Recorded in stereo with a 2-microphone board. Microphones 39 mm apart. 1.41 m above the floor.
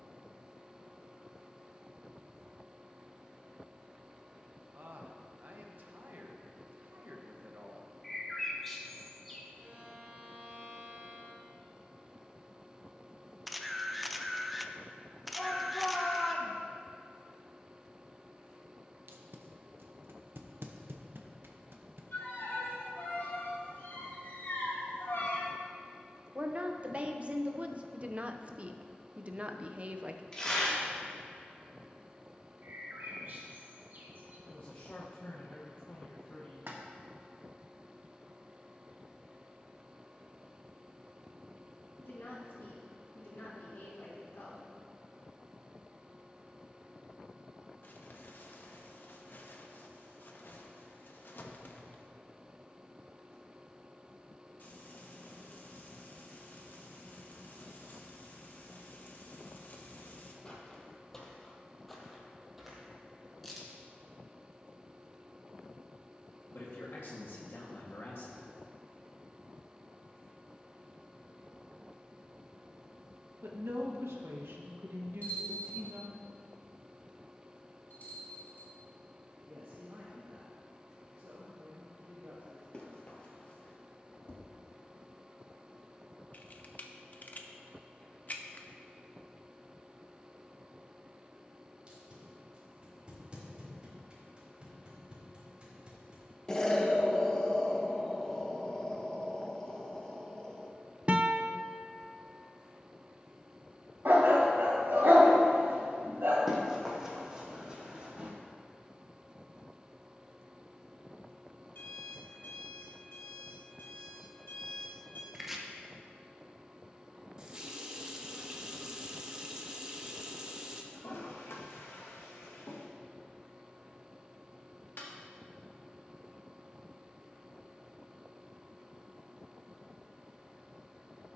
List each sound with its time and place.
4.7 s a man speaking: 50° right (ahead or behind), 1.3 m
8.0 s a bird: 5° left (ahead or behind), 1.6 m
9.6 s a violin: 30° right (ahead or behind), 2.5 m
13.5 s a camera shutter: centre (ahead or behind), 0.5 m
15.3 s a shout: 10° left (ahead or behind), 1.4 m
19.1 s tape being pulled: 65° right (ahead or behind), 0.9 m
22.1 s a violin: 70° left (ahead or behind), 3 m
26.4 s a woman speaking: 35° right (ahead or behind), 0.9 m
27.9 s a woman speaking: 30° right (ahead or behind), 0.7 m
30.3 s tearing paper: 15° left (ahead or behind), 2 m
32.6 s a bird: 60° right (ahead or behind), 1.9 m
34.5 s a man speaking: 45° left (ahead or behind), 1.2 m
36.7 s a splash: 60° right (ahead or behind), 1.4 m
42.0 s a woman speaking: 65° left (ahead or behind), 3.5 m
47.8 s crumpling: 55° left (ahead or behind), 1.0 m
54.6 s frying: 50° left (ahead or behind), 1.3 m
60.4 s footsteps: 30° left (ahead or behind), 1.9 m; by 63.3 s 15° right (ahead or behind), 2 m
63.4 s a crack: 5° left (ahead or behind), 2.5 m
66.5 s a man speaking: 70° left (ahead or behind), 1.8 m
73.4 s a woman speaking: 90° right, 1.5 m
75.2 s a bell: 40° left (ahead or behind), 4.5 m
79.5 s a man speaking: 55° right (ahead or behind), 1.9 m
82.7 s running footsteps: 30° left (ahead or behind), 1.9 m; by 83.8 s 35° left (ahead or behind), 1.7 m
84.3 s tapping: 60° left (ahead or behind), 1.7 m
86.3 s a camera shutter: 45° left (ahead or behind), 0.8 m
91.9 s tape being pulled: 30° right (ahead or behind), 3.5 m
96.5 s an explosion: 15° left (ahead or behind), 1.1 m
101.1 s a guitar: 30° right (ahead or behind), 0.6 m
104.0 s a dog barking: 60° right (ahead or behind), 3 m
106.5 s running footsteps: 5° right (ahead or behind), 3 m; by 108.3 s 25° right (ahead or behind), 3 m
111.8 s an alarm clock: 75° left (ahead or behind), 2.5 m
115.3 s chopping: 5° right (ahead or behind), 1.2 m
117.4 s a running tap: 20° right (ahead or behind), 1.1 m
120.9 s a toilet flushing: 85° left, 1.9 m
125.0 s a snare drum: 65° left (ahead or behind), 1.7 m